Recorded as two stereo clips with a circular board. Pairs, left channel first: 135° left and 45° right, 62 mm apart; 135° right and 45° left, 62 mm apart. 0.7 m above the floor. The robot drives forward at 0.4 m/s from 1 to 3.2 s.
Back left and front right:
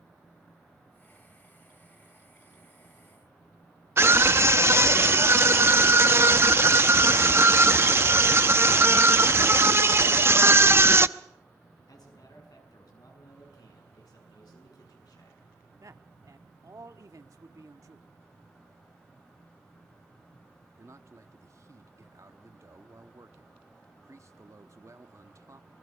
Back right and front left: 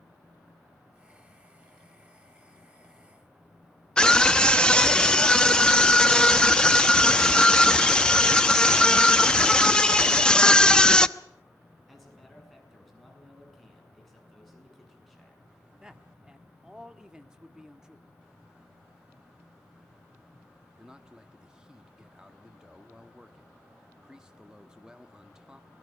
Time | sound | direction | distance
4.0 | a scream | 65° right | 0.8 m
11.9 | a man speaking | 135° left | 7 m
15.8 | a man speaking | 30° right | 1.5 m
20.8 | a man speaking | 30° right | 1.3 m